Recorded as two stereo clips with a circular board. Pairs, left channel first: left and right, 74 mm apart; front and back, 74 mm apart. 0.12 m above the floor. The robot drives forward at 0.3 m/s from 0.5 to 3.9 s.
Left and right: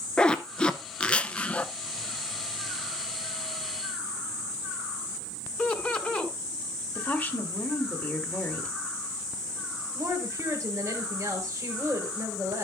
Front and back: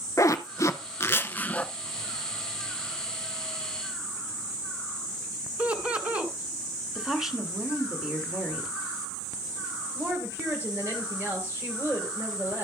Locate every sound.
0.2 s a zipper: 15° left, 0.7 m; by 1.7 s 50° left, 0.5 m
5.6 s laughter: 135° left, 1.3 m
7.0 s a woman speaking: 100° left, 1.2 m
9.9 s a woman speaking: 130° right, 2.5 m